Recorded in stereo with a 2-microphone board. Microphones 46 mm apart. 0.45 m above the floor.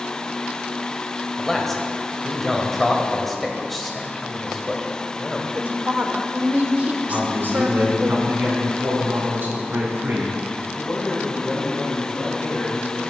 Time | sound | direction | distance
1.4 | a man speaking | 5° left (ahead or behind) | 2 m
5.5 | a woman speaking | 40° right (ahead or behind) | 1.2 m
7.1 | a man speaking | 55° right (ahead or behind) | 4.5 m
10.8 | a man speaking | 20° left (ahead or behind) | 5.5 m